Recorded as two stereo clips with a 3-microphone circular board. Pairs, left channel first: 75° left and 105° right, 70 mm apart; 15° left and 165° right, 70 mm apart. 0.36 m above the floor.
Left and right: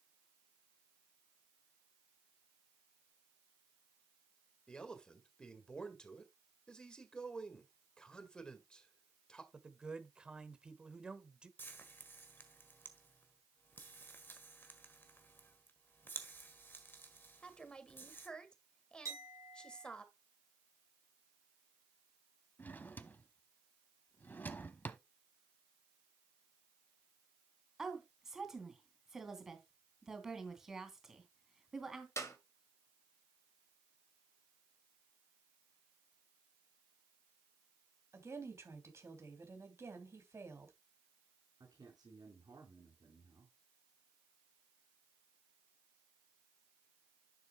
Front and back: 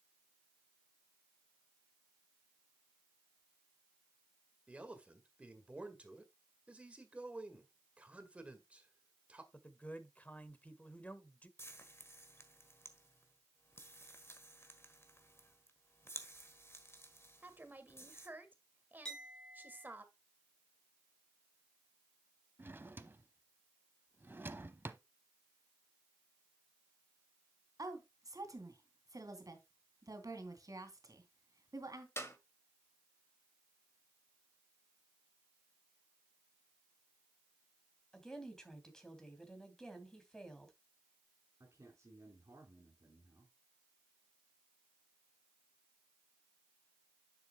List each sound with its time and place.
4.7 s a man speaking: 140° left, 1.7 m
9.5 s a man speaking: 40° right, 1.1 m
11.6 s frying: 35° left, 1.5 m
17.4 s a woman speaking: 145° left, 1.6 m
19.1 s a clink: 65° right, 3.5 m
22.6 s a drawer: 135° left, 0.8 m
27.8 s a woman speaking: 170° left, 2.5 m
32.2 s a clap: 50° left, 1.6 m
38.1 s a woman speaking: 65° right, 3 m
41.6 s a man speaking: 125° right, 4.5 m